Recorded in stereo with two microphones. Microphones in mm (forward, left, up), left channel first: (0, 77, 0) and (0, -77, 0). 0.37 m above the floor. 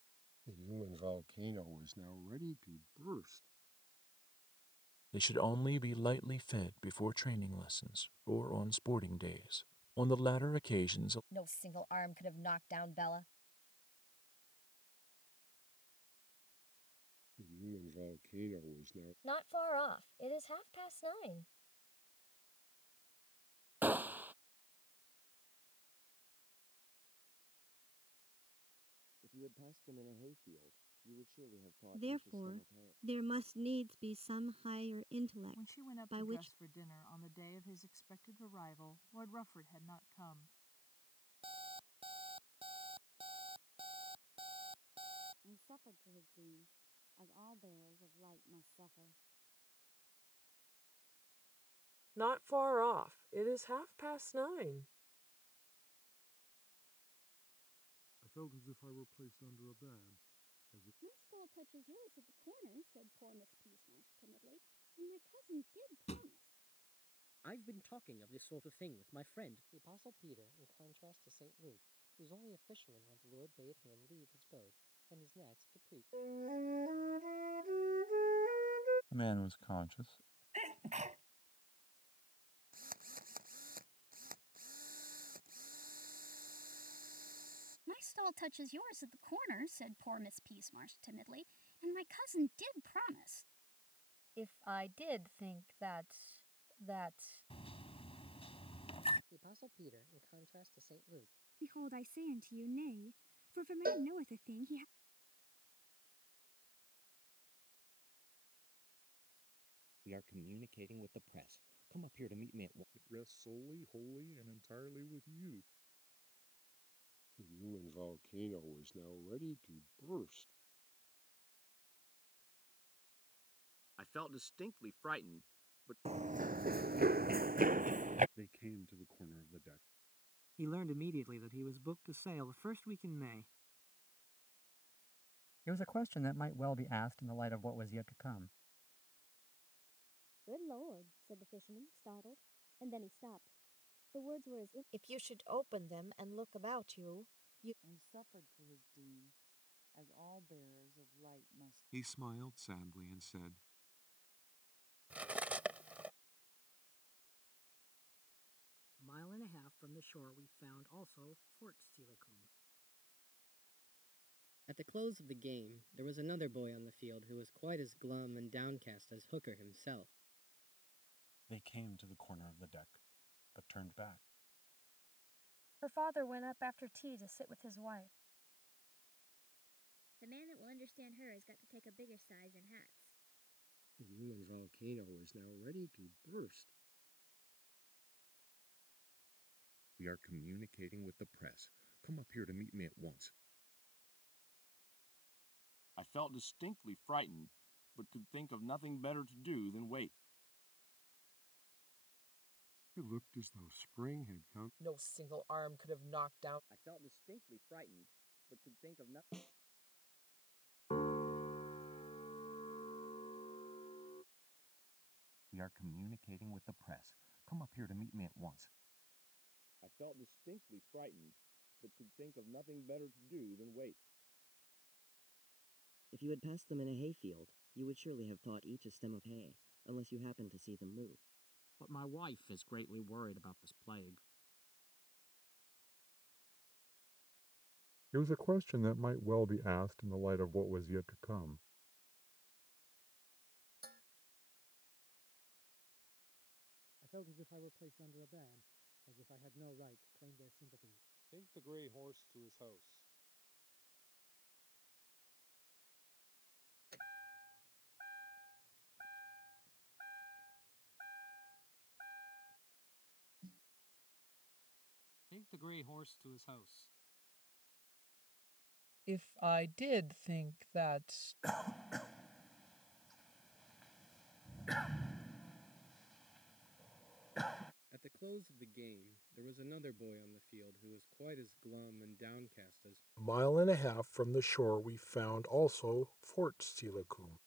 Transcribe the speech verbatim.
The Yulin volcano was now ready to burst. They should only be lightly fed before training lessons or on sporting days. On the latter occasions, no single arm could have knocked down Bella. The Yulin volcano was now not far off. It is half past nine. If you had passed them in a hayfield, you would surely have thought. Therefore, there must needs be some higher intellect. When she went up by to which dress for dinner on the day of his expected arrival, Lord Rufford had not come. And suffered to his doom, as all bearers of light must suffer. Not far off. It is half past nine. I felt as if I were placed under a ban. As if your skull touches yours at the corner, said poor Miss Peasmash timidly, and my cousin did promise. I've been talking of this sort of thing with my friend, the Apostle Peter, in contrast to Saint Luke, who was only a fisherman when the Lord bade him leave his boat and his nets to preach. The man was conscious. My stall touches yours at the corner, said poor Miss Peasmash timidly, and my cousin did promise. If I did think that... that... The Apostle Peter, in contrast to Saint Luke. Behold, I say unto you, nay, for if a man knoweth a thing, he ha We are communicating with the press. Come up here to meet me at one. It rests solely, wholly, and entirely with you. The Yulin volcano was now ready to burst. I felt distinctly frightened, but... They came to the corner of the deck. He learned immediately that he was booked to sail the first week in May. It was a question that might well be asked in the light of what was yet to come. Good Lord, said the fisherman, startled, and then he stopped. The words were as if... If you should open them and look about you, you... And suffered to his doom, as all bearers of light must... He smiled sadly and said... A mile and a half from the shore we found also Fort Steilacoom. At the close of the game, there was another boy on the field who was quite as glum and downcast as Hooker himself. They came to the corner of the deck, but turned back. Her father went up after tea to sit with his wife. The man that will understand her has got to take a bigger size in hats. The Yulin volcano is now ready to burst. We are communicating with the press. Come up here to meet me at once. I felt distinctly frightened, but could think of nothing better to do than wait. It looked as though spring had come. No single arm could have knocked down. I felt distinctly frightened, but could think of nothing. We are communicating with the press. Come up here to meet me at once. I felt distinctly frightened, but could think of nothing better to do than wait. If you had passed them in a hayfield, you would surely have thought each a stem of hay, unless you happened to see them move. But my wife is greatly worried about this plague. It was a question that might well be asked in the light of what was yet to come. I felt as if I were placed under a ban, as if I had no right to claim their sympathy. Take the gray horse to his house. Take the gray horse to his house. If I did think that... At the close of the game, there was another boy on the field who was quite as glum and downcast as... A mile and a half from the shore we found also Fort Steilacoom.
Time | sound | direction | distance
0.5 | a man speaking | 40° right (ahead or behind) | ?
5.1 | a man speaking | 30° left (ahead or behind) | ?
11.3 | a woman speaking | 60° left (ahead or behind) | ?
17.4 | a man speaking | 50° right (ahead or behind) | ?
19.2 | a woman speaking | 40° left (ahead or behind) | ?
23.8 | a gunshot | 10° right (ahead or behind) | ?
29.2 | a man speaking | 60° right (ahead or behind) | ?
31.9 | a woman speaking | 40° right (ahead or behind) | ?
35.5 | a woman speaking | 20° left (ahead or behind) | ?
41.4 | an alarm clock | 35° right (ahead or behind) | ?
45.4 | a woman speaking | 35° right (ahead or behind) | ?
52.2 | a woman speaking | 15° right (ahead or behind) | ?
58.2 | a man speaking | 20° left (ahead or behind) | ?
61.0 | a woman speaking | 60° right (ahead or behind) | ?
66.1 | a drawer | 45° left (ahead or behind) | ?
67.4 | a man speaking | 10° left (ahead or behind) | ?
69.7 | a man speaking | 30° right (ahead or behind) | ?
76.1 | a flute | 60° right (ahead or behind) | ?
79.1 | a man speaking | 35° left (ahead or behind) | ?
80.5 | a sneeze | 50° right (ahead or behind) | ?
82.7 | a drill | 65° right (ahead or behind) | ?
87.9 | a woman speaking | 70° right (ahead or behind) | ?
94.4 | a woman speaking | 10° right (ahead or behind) | ?
97.5 | a microwave | 35° left (ahead or behind) | ?
99.3 | a man speaking | 70° right (ahead or behind) | ?
101.6 | a woman speaking | 70° right (ahead or behind) | ?
103.8 | a cowbell | 65° right (ahead or behind) | ?
110.0 | a man speaking | 75° right (ahead or behind) | ?
112.9 | a man speaking | 25° right (ahead or behind) | ?
117.4 | a man speaking | 5° left (ahead or behind) | ?
124.0 | a man speaking | 5° right (ahead or behind) | ?
126.0 | running footsteps | 45° right (ahead or behind) | ?
128.4 | a man speaking | 10° right (ahead or behind) | ?
130.6 | a man speaking | 15° right (ahead or behind) | ?
135.7 | a man speaking | 20° left (ahead or behind) | ?
140.5 | a woman speaking | 15° right (ahead or behind) | ?
144.9 | a woman speaking | 45° right (ahead or behind) | ?
147.8 | a woman speaking | 55° right (ahead or behind) | ?
151.9 | a man speaking | centre (ahead or behind) | ?
155.1 | cutlery clinking | 10° right (ahead or behind) | ?
159.0 | a man speaking | 15° left (ahead or behind) | ?
164.7 | a man speaking | 55° right (ahead or behind) | ?
171.5 | a man speaking | 40° left (ahead or behind) | ?
175.8 | a woman speaking | 15° right (ahead or behind) | ?
180.2 | a woman speaking | 75° right (ahead or behind) | ?
184.0 | a man speaking | 75° right (ahead or behind) | ?
190.0 | a man speaking | 75° right (ahead or behind) | ?
196.0 | a man speaking | 40° left (ahead or behind) | ?
203.0 | a man speaking | 15° right (ahead or behind) | ?
204.8 | a woman speaking | 35° right (ahead or behind) | ?
206.7 | a man speaking | 20° right (ahead or behind) | ?
209.3 | a snare drum | 5° left (ahead or behind) | ?
210.9 | a piano | 40° left (ahead or behind) | ?
215.5 | a man speaking | 20° right (ahead or behind) | ?
219.8 | a man speaking | 75° right (ahead or behind) | ?
226.1 | a man speaking | 50° right (ahead or behind) | ?
231.8 | a man speaking | 30° left (ahead or behind) | ?
238.1 | a man speaking | 25° right (ahead or behind) | ?
243.8 | dishes clattering | 80° right | ?
247.0 | a man speaking | 65° right (ahead or behind) | ?
251.3 | a man speaking | 25° right (ahead or behind) | ?
256.9 | a chime | 80° right | ?
263.4 | a snare drum | 65° right (ahead or behind) | ?
265.3 | a man speaking | 40° left (ahead or behind) | ?
269.1 | a woman speaking | 55° right (ahead or behind) | ?
271.4 | a cough | centre (ahead or behind) | ?
277.9 | a man speaking | 65° right (ahead or behind) | ?
283.2 | a man speaking | 20° left (ahead or behind) | ?